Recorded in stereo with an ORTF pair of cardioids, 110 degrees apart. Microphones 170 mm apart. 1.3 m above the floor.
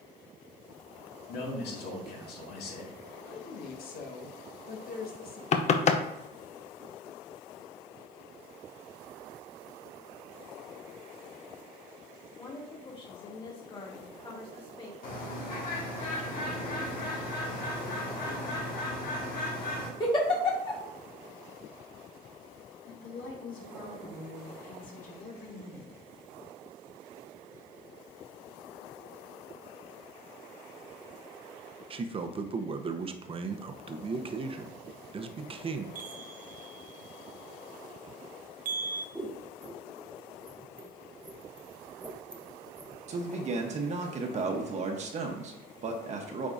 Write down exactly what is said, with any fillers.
No, Missus Oldcastle, I said. I believe so, but there's the sign. One of the bushes in this garden covers the space. And the light was far from the passage of every minute. She felt that the weather was playing up to the occasion, as became. So they began to knock it about with large stones. But after all,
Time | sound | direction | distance
1.3 | a man speaking | 65° left | 2.5 m
3.2 | a woman speaking | 60° left | 1.6 m
5.5 | knocking | 45° left | 0.7 m
12.3 | a woman speaking | 30° left | 2.5 m
15.0 | a bird | 60° left | 3.5 m
20.0 | a giggle | 30° left | 1.9 m
22.9 | a woman speaking | 55° left | 3 m
31.9 | a man speaking | 35° right | 0.9 m
36.0 | a chime | 60° right | 0.9 m
39.1 | scissors | 15° right | 0.9 m
43.1 | a man speaking | 45° right | 1.1 m